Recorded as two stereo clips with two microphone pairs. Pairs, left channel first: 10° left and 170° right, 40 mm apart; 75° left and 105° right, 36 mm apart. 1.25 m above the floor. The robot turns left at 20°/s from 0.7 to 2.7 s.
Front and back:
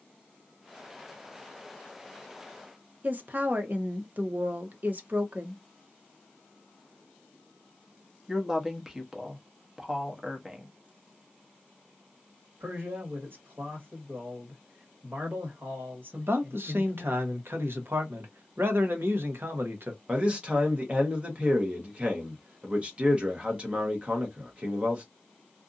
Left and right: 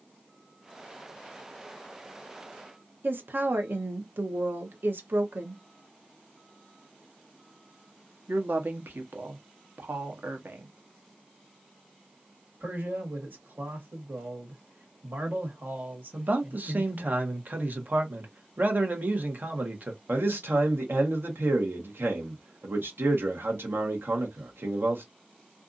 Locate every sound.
3.0 s a woman speaking: 125° right, 0.7 m
8.3 s a woman speaking: 90° right, 0.8 m
12.6 s a man speaking: 130° right, 1.6 m
16.1 s a man speaking: 145° right, 0.9 m
20.1 s a man speaking: 110° right, 1.0 m